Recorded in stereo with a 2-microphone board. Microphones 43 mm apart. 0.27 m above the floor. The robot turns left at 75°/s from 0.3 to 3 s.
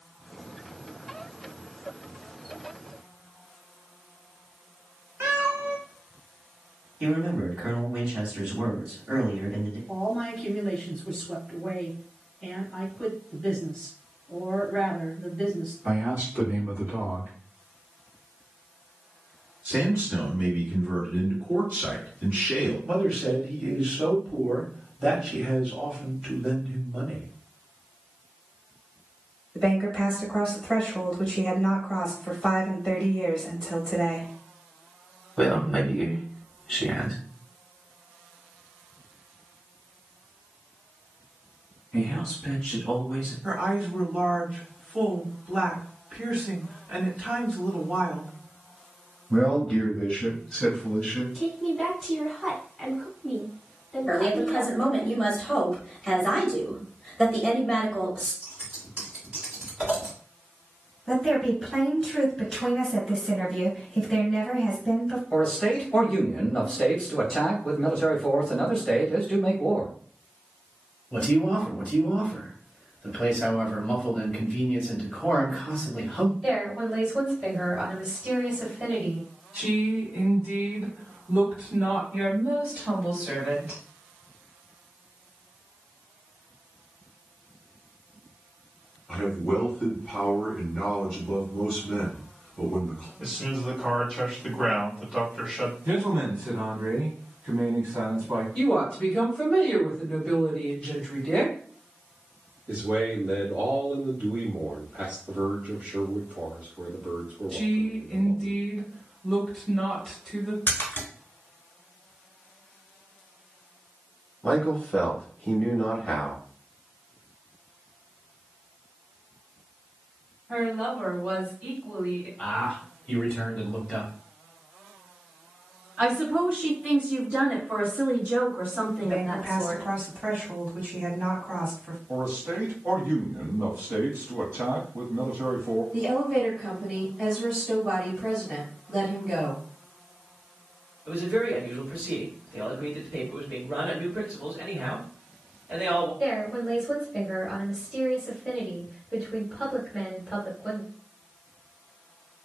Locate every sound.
5.2 s a cat meowing: 70° right (ahead or behind), 1.1 m
7.0 s a man speaking: 35° right (ahead or behind), 1.9 m
9.9 s a woman speaking: 10° left (ahead or behind), 1.3 m
15.8 s a man speaking: 35° right (ahead or behind), 1.4 m
19.6 s a man speaking: 40° right (ahead or behind), 1.9 m
22.9 s a man speaking: 15° right (ahead or behind), 1.0 m
29.6 s a woman speaking: 15° left (ahead or behind), 1.0 m
35.4 s a man speaking: centre (ahead or behind), 1.2 m
41.9 s a man speaking: 10° left (ahead or behind), 1.7 m
43.4 s a woman speaking: 45° right (ahead or behind), 1.4 m
49.3 s a man speaking: 15° left (ahead or behind), 1.2 m
51.3 s a woman speaking: 10° left (ahead or behind), 1.2 m
54.1 s a woman speaking: 5° left (ahead or behind), 1.1 m
58.4 s scissors: 40° right (ahead or behind), 1.3 m
61.1 s a woman speaking: 5° left (ahead or behind), 1.5 m
65.3 s a man speaking: 25° left (ahead or behind), 1.0 m
71.1 s a man speaking: 20° left (ahead or behind), 1.0 m
76.4 s a woman speaking: 25° right (ahead or behind), 1.9 m
79.5 s a woman speaking: 30° right (ahead or behind), 1.8 m
82.1 s a woman speaking: 35° right (ahead or behind), 1.7 m
89.1 s a man speaking: 5° left (ahead or behind), 1.6 m
93.2 s a man speaking: 10° right (ahead or behind), 0.9 m
95.8 s a man speaking: 45° right (ahead or behind), 1.7 m
98.5 s a woman speaking: 20° left (ahead or behind), 1.1 m
102.7 s a man speaking: 35° right (ahead or behind), 1.1 m
107.5 s a woman speaking: centre (ahead or behind), 0.9 m
110.7 s a splash: 55° left (ahead or behind), 0.8 m
114.4 s a man speaking: 20° left (ahead or behind), 0.9 m
120.5 s a woman speaking: 25° right (ahead or behind), 1.9 m
122.4 s a man speaking: 25° left (ahead or behind), 0.9 m
126.0 s a woman speaking: 35° right (ahead or behind), 1.8 m
129.0 s a woman speaking: 50° right (ahead or behind), 1.8 m
132.1 s a man speaking: 45° right (ahead or behind), 1.5 m
135.9 s a woman speaking: 10° right (ahead or behind), 1.3 m
141.1 s a man speaking: 35° right (ahead or behind), 1.7 m
146.2 s a woman speaking: 5° right (ahead or behind), 0.9 m